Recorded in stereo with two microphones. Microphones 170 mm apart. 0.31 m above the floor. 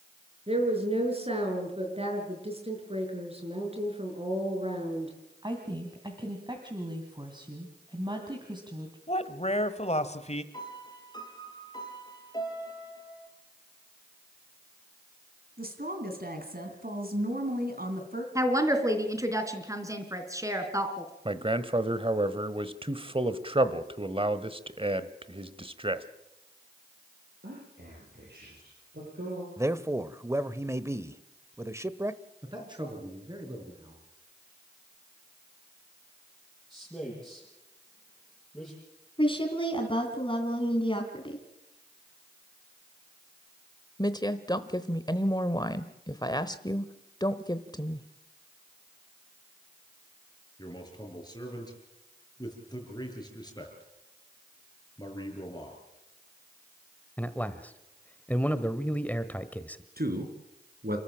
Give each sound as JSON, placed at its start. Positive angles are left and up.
{"t": 0.5, "sound": "a woman speaking", "side_deg": -35, "distance_m": 5.5}
{"t": 5.4, "sound": "a woman speaking", "side_deg": -25, "distance_m": 2.5}
{"t": 9.1, "sound": "a man speaking", "side_deg": 40, "distance_m": 1.4}
{"t": 10.5, "sound": "a piano", "side_deg": 25, "distance_m": 4.0}
{"t": 15.6, "sound": "a woman speaking", "side_deg": -60, "distance_m": 3.0}
{"t": 18.4, "sound": "a woman speaking", "side_deg": -20, "distance_m": 3.5}
{"t": 21.2, "sound": "a man speaking", "side_deg": -30, "distance_m": 1.2}
{"t": 27.4, "sound": "a man speaking", "side_deg": -75, "distance_m": 9.5}
{"t": 29.6, "sound": "a man speaking", "side_deg": -15, "distance_m": 0.9}
{"t": 32.4, "sound": "a man speaking", "side_deg": -25, "distance_m": 5.5}
{"t": 36.7, "sound": "a man speaking", "side_deg": 5, "distance_m": 9.5}
{"t": 39.2, "sound": "a woman speaking", "side_deg": 30, "distance_m": 2.5}
{"t": 44.0, "sound": "a woman speaking", "side_deg": 25, "distance_m": 0.9}
{"t": 50.6, "sound": "a man speaking", "side_deg": 25, "distance_m": 6.0}
{"t": 57.2, "sound": "a man speaking", "side_deg": 10, "distance_m": 1.1}
{"t": 60.0, "sound": "a man speaking", "side_deg": -65, "distance_m": 3.5}